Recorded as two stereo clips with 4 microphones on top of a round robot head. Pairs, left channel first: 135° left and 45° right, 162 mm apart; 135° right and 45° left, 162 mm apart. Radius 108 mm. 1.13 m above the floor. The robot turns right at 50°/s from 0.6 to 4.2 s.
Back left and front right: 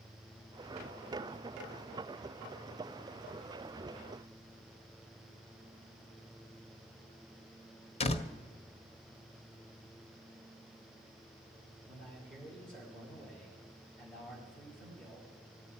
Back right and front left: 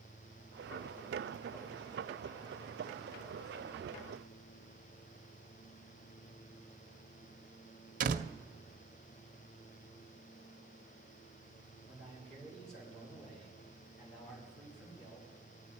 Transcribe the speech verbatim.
When my impurities are blown away, and thou art free from guilt,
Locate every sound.
8.0 s a door slam: 85° left, 0.9 m
11.9 s a man speaking: 140° right, 9 m